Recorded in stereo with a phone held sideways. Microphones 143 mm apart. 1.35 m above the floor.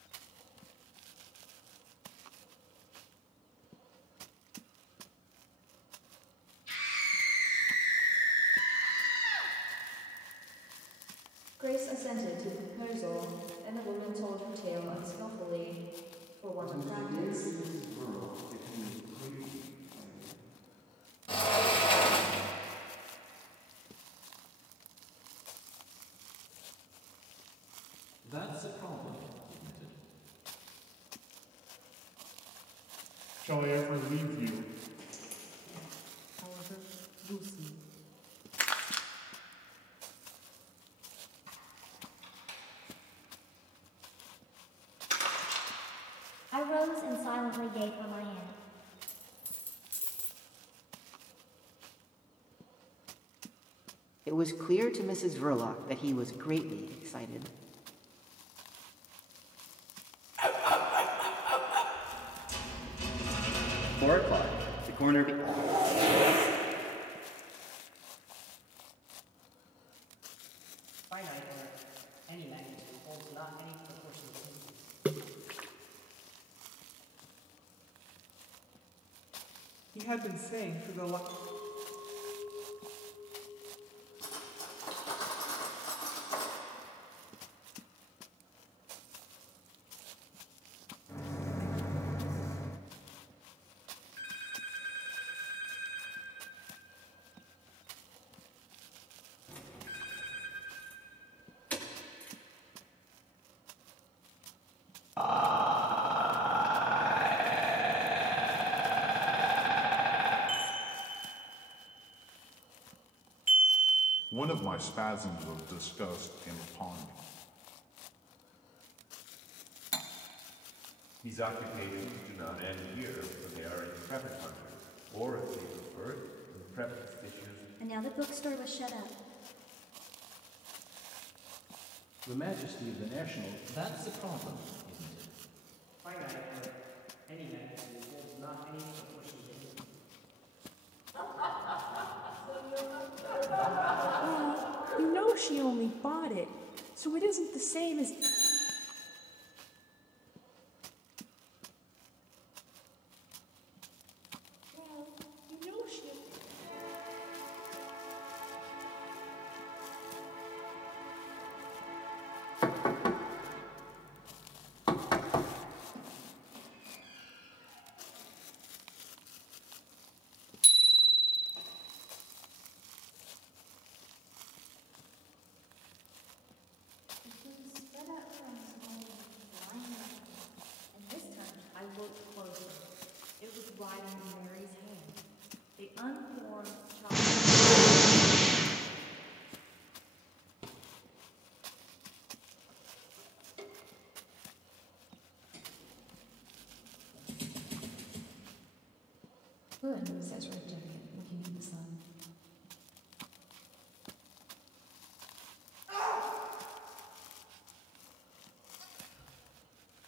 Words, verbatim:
Grace assented to the proposal, and the woman told her tale unskillfully, for want of practice. That's a problem, admitted. Shall I ever leave you? However, Lucy. I rose and silently gave her my hand. It was clear to Missus Verloc that he was greatly excited. Four o'clock. The corner. Be finite or any magnitude holds not any proportional symptoms. He had been saying for the last. One of my spasms of disgust came upon me. These occupations do not end here, for they are intrepid hunters, or if they prefer, intrepid stitchers. And now the bookstore was shut up. The majesty of the National, that's the problem, isn't it? Finite, or any majesty holds not any proportion to it. You know she only bought it, so it isn't the same as... Well, you know she... Riding in Mary's hand. The unformed child. Good, says Red Jacket, looking at the sun.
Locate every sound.
6.7 s a scream: 75° left (ahead or behind), 2.5 m; by 9.5 s 25° left (ahead or behind), 1.0 m
11.6 s a woman speaking: 40° right (ahead or behind), 2.5 m
16.6 s a man speaking: 10° right (ahead or behind), 5.5 m
21.3 s a sliding door: 40° left (ahead or behind), 0.9 m
28.2 s a man speaking: 20° left (ahead or behind), 5.5 m
33.4 s a man speaking: 80° right, 1.7 m
35.0 s footsteps: centre (ahead or behind), 5 m
36.4 s a woman speaking: 30° left (ahead or behind), 1.8 m
38.6 s crumpling: 10° left (ahead or behind), 0.6 m
41.5 s a squeak: 65° right (ahead or behind), 3 m
45.1 s crumpling: 65° right (ahead or behind), 2.5 m
46.5 s a woman speaking: 65° left (ahead or behind), 4 m
49.1 s a dropped coin: 15° left (ahead or behind), 0.8 m
54.3 s a man speaking: 5° left (ahead or behind), 0.7 m
60.4 s a dog barking: 40° left (ahead or behind), 2 m
62.0 s a rattle: 65° left (ahead or behind), 3 m
63.9 s a man speaking: 80° left, 1.0 m
65.4 s a zipper: 45° right (ahead or behind), 3 m
71.1 s a man speaking: 35° left (ahead or behind), 3.5 m
75.0 s a splash: 10° right (ahead or behind), 0.5 m
80.0 s a woman speaking: 40° left (ahead or behind), 1.4 m
81.3 s a clink: 40° left (ahead or behind), 5.5 m
84.2 s cutlery clinking: 40° left (ahead or behind), 2.5 m
91.1 s a microwave: 20° left (ahead or behind), 0.6 m
94.2 s a phone ringing: 20° left (ahead or behind), 1.8 m
99.5 s keys jangling: 10° left (ahead or behind), 1.6 m
105.2 s a rattle: 5° right (ahead or behind), 6 m
110.5 s a chime: 80° right, 1.6 m
114.3 s a man speaking: 15° left (ahead or behind), 1.0 m
119.9 s cutlery clinking: 25° left (ahead or behind), 0.9 m
121.2 s a man speaking: 25° left (ahead or behind), 3 m
127.8 s a woman speaking: 90° left, 1.0 m
132.3 s a man speaking: 15° left (ahead or behind), 1.1 m
133.7 s a man speaking: 5° right (ahead or behind), 3 m
136.0 s a man speaking: 5° right (ahead or behind), 6 m
141.1 s laughter: 60° left (ahead or behind), 5 m
144.2 s a woman speaking: 20° left (ahead or behind), 0.7 m
148.2 s a bicycle bell: 15° left (ahead or behind), 3.5 m
154.7 s a woman speaking: 70° right (ahead or behind), 1.4 m
156.2 s a bell: 65° right (ahead or behind), 2.5 m
162.6 s knocking: 35° left (ahead or behind), 0.5 m
165.9 s a squeak: 40° right (ahead or behind), 4.5 m
170.6 s a bicycle bell: centre (ahead or behind), 2 m
177.2 s a woman speaking: 65° right (ahead or behind), 3.5 m
181.7 s a woman speaking: 70° left (ahead or behind), 3 m
187.1 s an explosion: centre (ahead or behind), 0.6 m
190.6 s a rattle: 40° right (ahead or behind), 1.0 m
195.5 s footsteps: 15° right (ahead or behind), 2.5 m; by 198.7 s 50° right (ahead or behind), 2 m
199.8 s a woman speaking: 40° right (ahead or behind), 2.5 m
205.9 s a shout: 15° right (ahead or behind), 5 m
208.9 s whispering: 10° right (ahead or behind), 4.5 m